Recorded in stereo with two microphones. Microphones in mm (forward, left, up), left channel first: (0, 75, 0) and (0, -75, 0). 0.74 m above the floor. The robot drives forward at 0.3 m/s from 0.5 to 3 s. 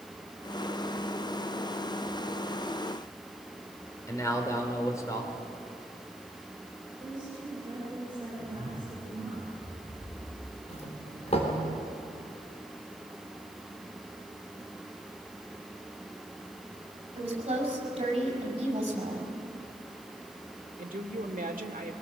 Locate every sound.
4.1 s a man speaking: 20° left (ahead or behind), 3 m
7.0 s a woman speaking: 30° right (ahead or behind), 9 m
8.4 s a zipper: 15° right (ahead or behind), 4 m
10.7 s a doorbell: 40° left (ahead or behind), 3.5 m
17.1 s a woman speaking: 40° right (ahead or behind), 5.5 m
20.8 s a woman speaking: 55° right (ahead or behind), 2 m